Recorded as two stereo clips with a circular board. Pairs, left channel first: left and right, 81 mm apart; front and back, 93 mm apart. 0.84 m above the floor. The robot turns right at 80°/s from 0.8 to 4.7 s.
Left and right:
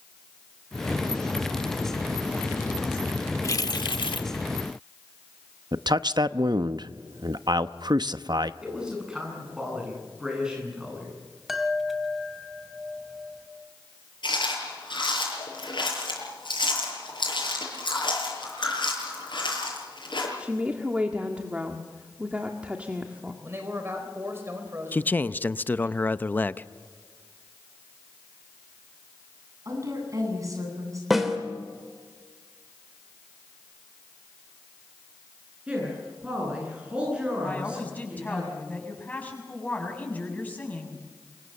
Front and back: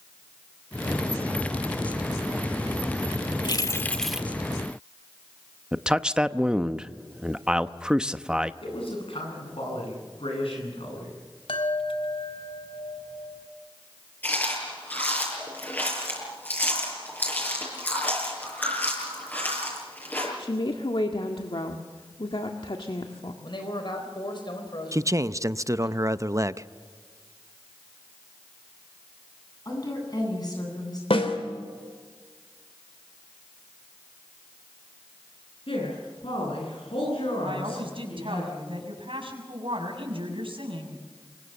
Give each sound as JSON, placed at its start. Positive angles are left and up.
{"t": 3.4, "sound": "keys jangling", "azimuth_deg": 40, "distance_m": 1.2}
{"t": 5.7, "sound": "a man speaking", "azimuth_deg": -100, "distance_m": 0.8}
{"t": 8.6, "sound": "a man speaking", "azimuth_deg": -10, "distance_m": 9.0}
{"t": 11.5, "sound": "a chime", "azimuth_deg": -5, "distance_m": 1.8}
{"t": 14.2, "sound": "chewing", "azimuth_deg": 70, "distance_m": 7.5}
{"t": 20.4, "sound": "a woman speaking", "azimuth_deg": -20, "distance_m": 1.8}
{"t": 23.4, "sound": "a man speaking", "azimuth_deg": -30, "distance_m": 4.0}
{"t": 24.9, "sound": "a man speaking", "azimuth_deg": 145, "distance_m": 0.5}
{"t": 29.6, "sound": "a woman speaking", "azimuth_deg": -45, "distance_m": 9.5}
{"t": 31.1, "sound": "a snare drum", "azimuth_deg": -5, "distance_m": 3.0}
{"t": 35.7, "sound": "a woman speaking", "azimuth_deg": -15, "distance_m": 9.5}
{"t": 37.4, "sound": "a woman speaking", "azimuth_deg": 160, "distance_m": 6.5}